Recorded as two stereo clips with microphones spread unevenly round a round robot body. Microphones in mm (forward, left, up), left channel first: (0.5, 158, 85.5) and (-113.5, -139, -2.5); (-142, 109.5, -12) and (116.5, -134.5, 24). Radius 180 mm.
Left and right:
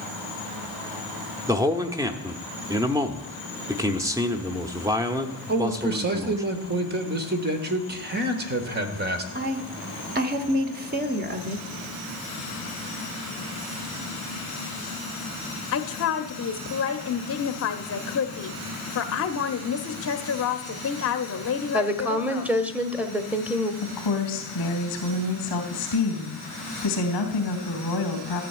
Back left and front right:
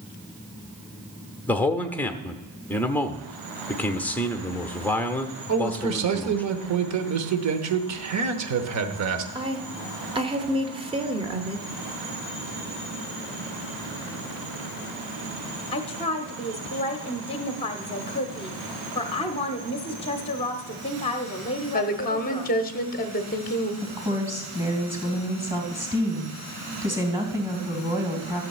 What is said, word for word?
The whole encampment, in a moment, became a scene of the most violent, oh, that's precisely my point, that Mister Dencher can't have had vast... I, I have made a failure of it. I tried to be as polite and dignified as I could be, for I wanted Missus Chester Ross to think I was a lady... By the common judgment of the thinking... Of course, Mary's womanly self-esteem, to say nothing of her royal property.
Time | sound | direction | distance
1.5 | a man speaking | 150° right | 0.8 m
5.5 | a man speaking | 80° right | 1.2 m
9.3 | a woman speaking | 120° right | 1.1 m
15.7 | a woman speaking | 95° left | 0.8 m
21.7 | a woman speaking | 175° right | 0.9 m
23.8 | a woman speaking | 35° left | 2.5 m